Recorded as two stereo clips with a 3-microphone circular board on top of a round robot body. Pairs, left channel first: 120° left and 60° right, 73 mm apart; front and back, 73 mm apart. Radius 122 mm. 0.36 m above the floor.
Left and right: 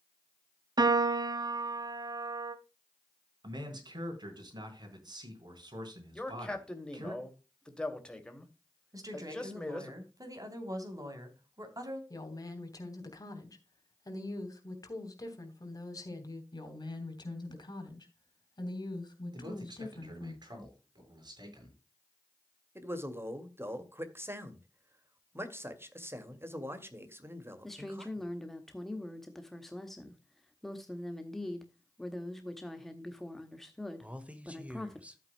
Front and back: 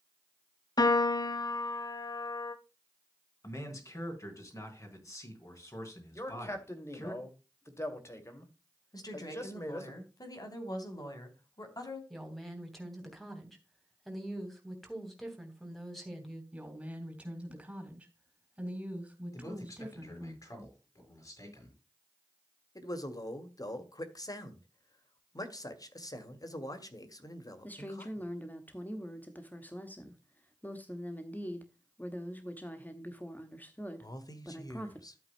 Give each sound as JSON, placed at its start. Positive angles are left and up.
{"t": 0.8, "sound": "a piano", "azimuth_deg": -30, "distance_m": 1.0}
{"t": 3.4, "sound": "a man speaking", "azimuth_deg": -45, "distance_m": 4.0}
{"t": 6.2, "sound": "a man speaking", "azimuth_deg": 45, "distance_m": 2.0}
{"t": 8.9, "sound": "a woman speaking", "azimuth_deg": -25, "distance_m": 3.0}
{"t": 12.1, "sound": "a woman speaking", "azimuth_deg": 85, "distance_m": 3.5}
{"t": 16.5, "sound": "a woman speaking", "azimuth_deg": 105, "distance_m": 4.0}
{"t": 19.3, "sound": "a man speaking", "azimuth_deg": -35, "distance_m": 7.0}
{"t": 22.8, "sound": "a man speaking", "azimuth_deg": -10, "distance_m": 2.0}
{"t": 27.6, "sound": "a woman speaking", "azimuth_deg": 35, "distance_m": 1.5}
{"t": 34.0, "sound": "a man speaking", "azimuth_deg": 10, "distance_m": 1.6}